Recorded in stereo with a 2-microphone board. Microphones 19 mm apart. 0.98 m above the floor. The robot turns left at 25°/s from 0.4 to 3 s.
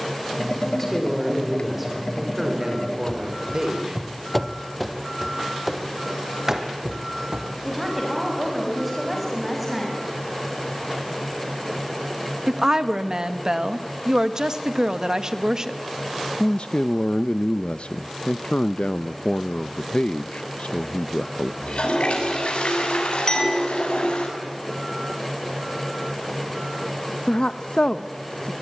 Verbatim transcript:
In order to do this, turn down the format page. We talked it all over with Mister Weston last night. If I were a man, Belle, you are just the girl that I should worship. Coonskin learned a new lesson and turned down the corner of the page so he recollected. Perhaps so.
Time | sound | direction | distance
0.6 | a man speaking | 30° left | 4 m
3.1 | running footsteps | 45° left (ahead or behind) | 2 m
7.6 | a woman speaking | 5° left (ahead or behind) | 5.5 m
12.5 | a woman speaking | 40° right (ahead or behind) | 1.4 m
16.4 | a man speaking | 70° left (ahead or behind) | 0.5 m
21.6 | a toilet flushing | 80° left | 6.5 m
23.3 | a clink | 45° left (ahead or behind) | 5.5 m
27.3 | a woman speaking | 65° left (ahead or behind) | 0.8 m